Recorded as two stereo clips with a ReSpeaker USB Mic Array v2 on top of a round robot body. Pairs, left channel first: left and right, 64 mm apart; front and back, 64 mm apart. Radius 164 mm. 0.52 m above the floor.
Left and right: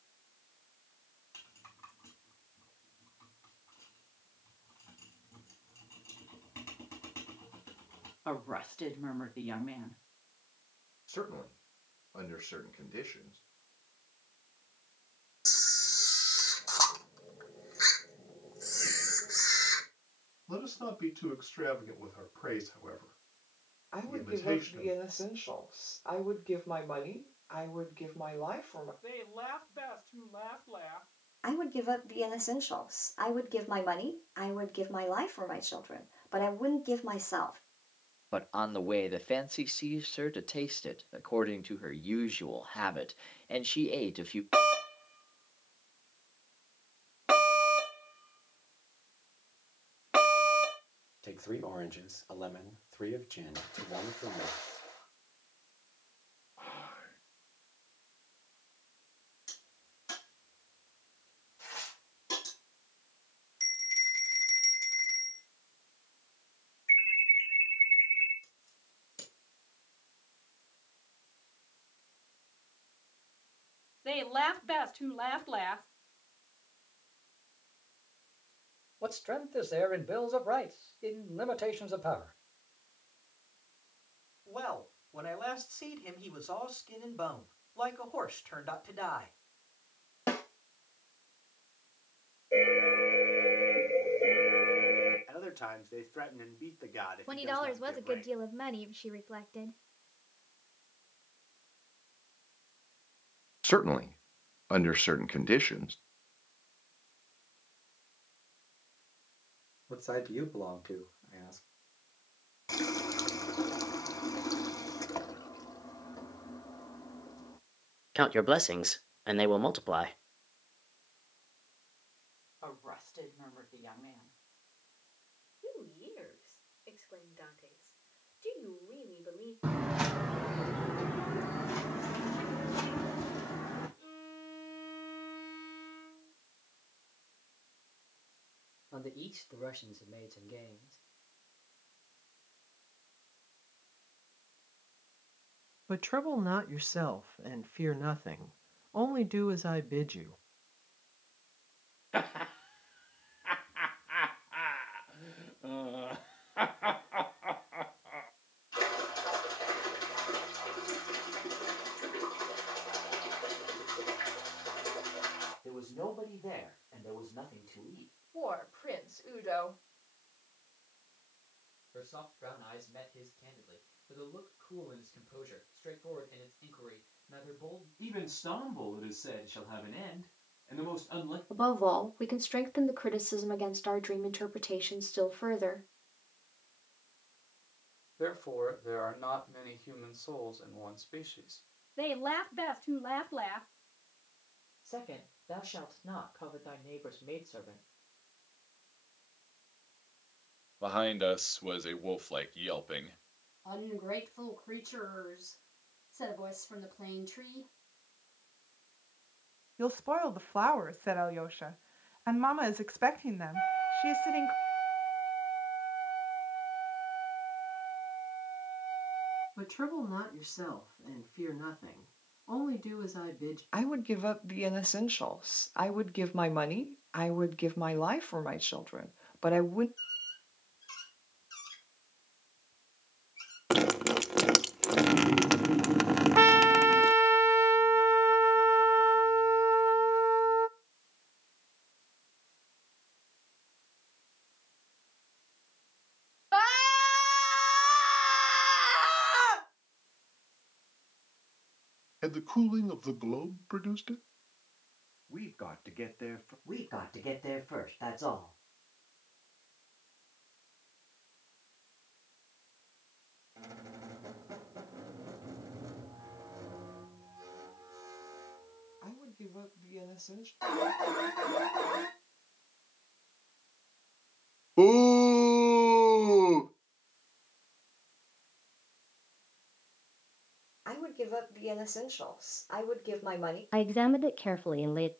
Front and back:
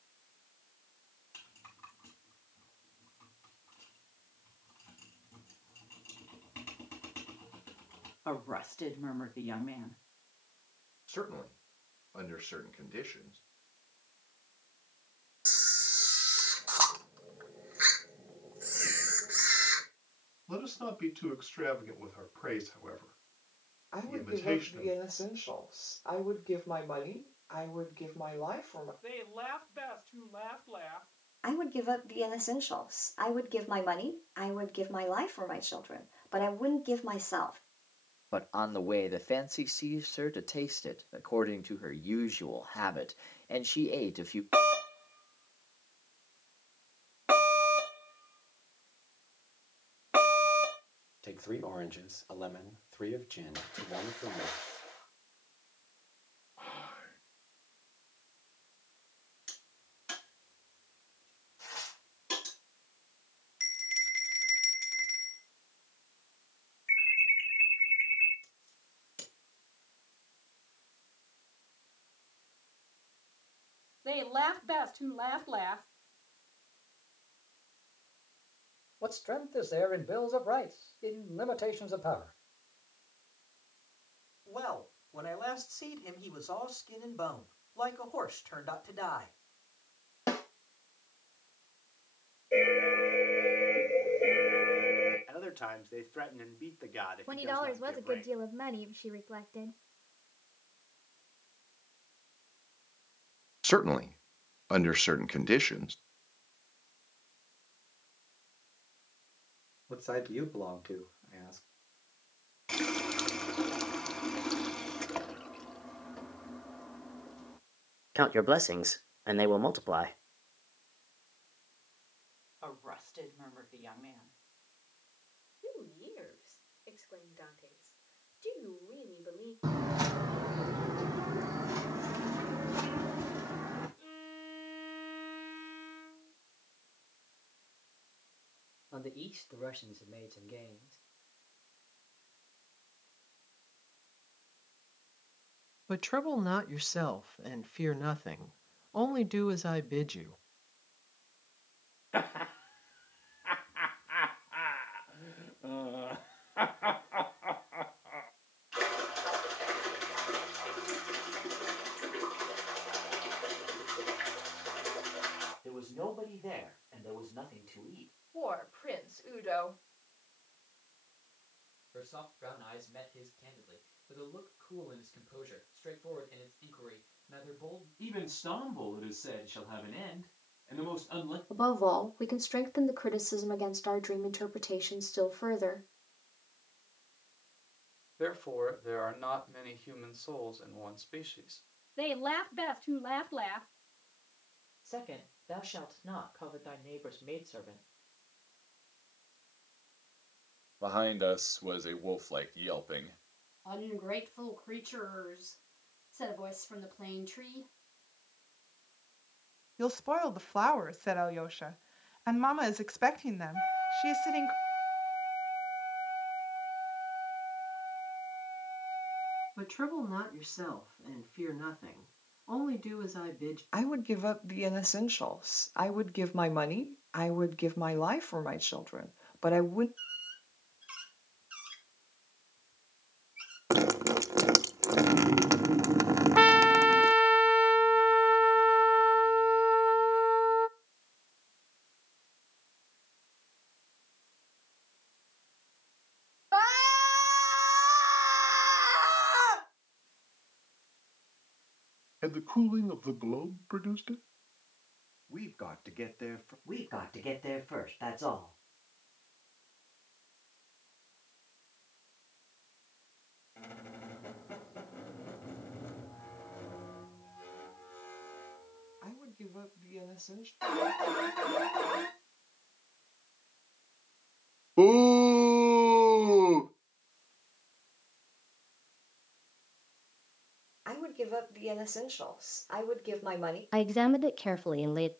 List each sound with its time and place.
1.3 s a rattle: 50° left, 5 m
8.2 s a woman speaking: 30° left, 1.7 m
11.1 s a man speaking: 65° left, 4.5 m
15.4 s a camera shutter: 115° left, 1.5 m
20.5 s a man speaking: 90° left, 6.5 m
23.9 s a woman speaking: 40° left, 3 m
29.0 s a woman speaking: 75° left, 3 m
31.4 s a woman speaking: 50° left, 2 m
38.3 s a man speaking: 20° left, 0.8 m
44.5 s a doorbell: 155° right, 1.3 m
51.2 s a man speaking: 55° left, 3 m
53.5 s a splash: 90° left, 7 m
56.6 s whispering: 55° left, 1.0 m
59.5 s a crack: 75° left, 6.5 m
61.6 s tearing paper: 40° left, 1.9 m
63.6 s a bell: 100° left, 2.5 m
66.9 s an alarm: 60° left, 6 m
68.4 s scissors: 65° left, 5.5 m
74.0 s a woman speaking: 170° left, 1.8 m
79.0 s a man speaking: 5° right, 2 m
84.5 s a man speaking: 25° left, 3 m
90.3 s a snare drum: 45° left, 2.5 m
92.5 s an alarm: 60° left, 4 m
95.3 s a man speaking: 60° left, 2.5 m
97.3 s a woman speaking: 175° right, 1.0 m
103.6 s a man speaking: 80° left, 0.8 m
109.9 s a man speaking: 65° left, 4.5 m
112.7 s a running tap: 80° left, 0.6 m
118.2 s a man speaking: 165° right, 0.8 m
122.6 s a woman speaking: 90° left, 4 m
125.6 s a woman speaking: 40° left, 3.5 m
129.6 s footsteps: 160° right, 1.0 m; by 133.9 s 115° left, 2.5 m
134.0 s a violin: 75° left, 6.5 m
138.9 s a man speaking: 65° left, 2.5 m
145.9 s a woman speaking: 90° right, 0.8 m
152.1 s laughter: 25° left, 0.7 m
158.7 s a splash: 95° left, 3 m
165.6 s a man speaking: 95° left, 4 m
168.3 s a woman speaking: 65° left, 3.5 m
171.9 s a man speaking: 70° left, 4 m
178.0 s a man speaking: 55° left, 5 m
181.5 s a woman speaking: 30° left, 2 m
188.2 s a man speaking: 80° left, 3 m
192.0 s a woman speaking: 55° left, 1.6 m
194.8 s a woman speaking: 85° left, 2.5 m
200.8 s a man speaking: 175° right, 1.1 m
203.7 s a woman speaking: 55° left, 6 m
209.8 s a woman speaking: 100° right, 1.0 m
213.5 s a flute: 25° left, 2.5 m
219.6 s a woman speaking: 70° left, 7 m
223.7 s a woman speaking: 35° left, 1.2 m
230.0 s a squeak: 110° left, 0.8 m
233.7 s dripping: 175° right, 0.6 m
236.3 s a trumpet: 120° right, 0.6 m
246.5 s a shout: 165° left, 2.0 m
252.2 s a man speaking: 175° right, 1.2 m
255.3 s a man speaking: 55° left, 1.4 m
256.6 s a man speaking: 55° left, 5.5 m
263.6 s a squeak: 55° right, 0.7 m
269.0 s a woman speaking: 70° left, 4.5 m
270.6 s an alarm: 80° left, 4 m
274.8 s a shout: 140° left, 0.7 m
280.9 s a woman speaking: 100° left, 2.5 m
283.7 s a woman speaking: 75° left, 0.6 m